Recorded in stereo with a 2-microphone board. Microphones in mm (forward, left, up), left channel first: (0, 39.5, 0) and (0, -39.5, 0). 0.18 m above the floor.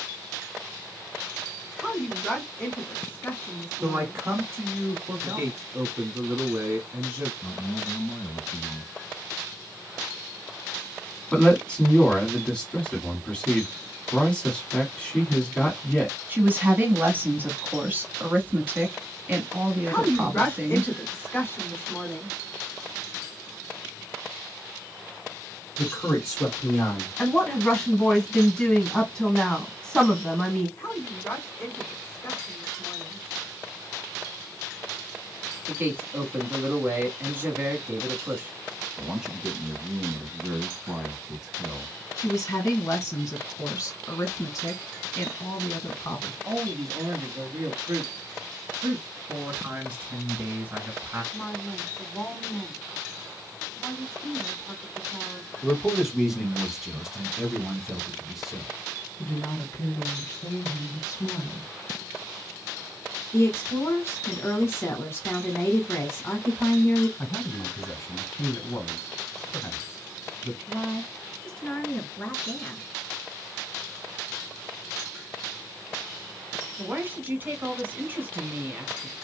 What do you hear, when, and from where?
1.8 s a woman speaking: 5° right (ahead or behind), 1.3 m; by 4.2 s 40° left (ahead or behind), 1.8 m
3.8 s a man speaking: 30° right (ahead or behind), 1.7 m
5.2 s a man speaking: 30° right (ahead or behind), 1.6 m
7.4 s a man speaking: 40° left (ahead or behind), 1.8 m
11.3 s a man speaking: 15° left (ahead or behind), 1.6 m
16.3 s a woman speaking: 25° right (ahead or behind), 1.2 m
19.9 s a woman speaking: 30° left (ahead or behind), 1.5 m
25.8 s a man speaking: 30° left (ahead or behind), 2.5 m
27.2 s a woman speaking: 10° left (ahead or behind), 1.5 m
30.8 s a woman speaking: 35° left (ahead or behind), 1.6 m
35.7 s a man speaking: 25° right (ahead or behind), 1.1 m
39.0 s a man speaking: 15° right (ahead or behind), 2 m
42.2 s a woman speaking: 50° left (ahead or behind), 2 m
46.5 s a man speaking: 55° right (ahead or behind), 2.5 m
49.3 s a man speaking: 25° right (ahead or behind), 2.5 m
51.3 s a woman speaking: 10° left (ahead or behind), 1.1 m
55.6 s a man speaking: 5° right (ahead or behind), 1.4 m
59.2 s a woman speaking: 45° left (ahead or behind), 2.5 m
63.3 s a woman speaking: 35° left (ahead or behind), 1.1 m
67.2 s a man speaking: 40° left (ahead or behind), 1.3 m
70.7 s a woman speaking: 15° left (ahead or behind), 2.5 m
76.8 s a woman speaking: 25° right (ahead or behind), 1.2 m